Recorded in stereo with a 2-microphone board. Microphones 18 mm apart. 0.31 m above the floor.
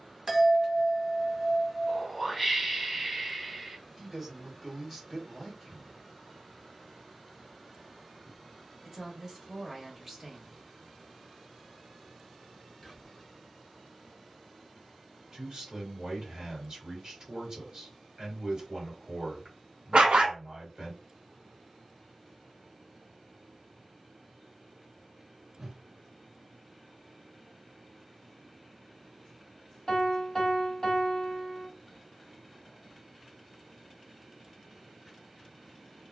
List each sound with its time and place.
0.3 s a chime: 20° right (ahead or behind), 0.8 m
1.9 s a whoosh: 10° right (ahead or behind), 0.7 m
4.0 s a man speaking: 20° right (ahead or behind), 1.5 m
8.8 s a woman speaking: 20° right (ahead or behind), 0.9 m
12.8 s whispering: 15° left (ahead or behind), 1.1 m
15.3 s a man speaking: 50° right (ahead or behind), 1.8 m
19.9 s a dog barking: 80° right, 1.0 m
25.6 s a whoosh: 25° right (ahead or behind), 0.8 m
29.9 s a piano: 20° left (ahead or behind), 1.3 m